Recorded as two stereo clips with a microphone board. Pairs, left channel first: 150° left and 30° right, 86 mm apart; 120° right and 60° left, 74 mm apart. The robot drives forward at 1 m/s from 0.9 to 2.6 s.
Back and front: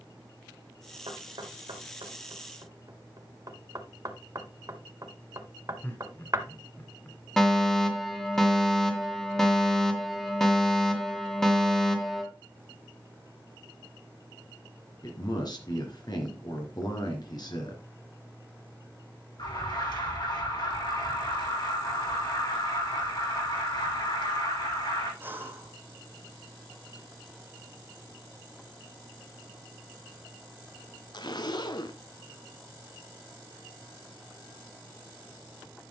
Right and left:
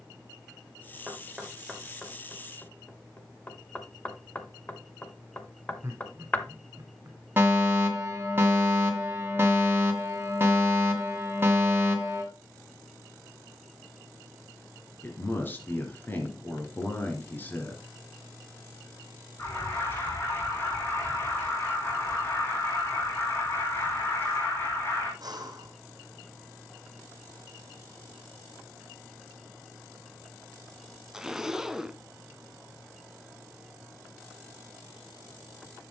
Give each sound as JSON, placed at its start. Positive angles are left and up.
{"t": 1.1, "sound": "knocking", "azimuth_deg": -20, "distance_m": 2.0}
{"t": 5.8, "sound": "laughter", "azimuth_deg": 95, "distance_m": 2.5}
{"t": 7.4, "sound": "a fire alarm", "azimuth_deg": 70, "distance_m": 2.0}
{"t": 15.0, "sound": "a man speaking", "azimuth_deg": 180, "distance_m": 2.5}
{"t": 19.4, "sound": "an alarm", "azimuth_deg": 180, "distance_m": 8.5}
{"t": 25.2, "sound": "breathing", "azimuth_deg": 35, "distance_m": 1.6}
{"t": 31.1, "sound": "a zipper", "azimuth_deg": 140, "distance_m": 0.6}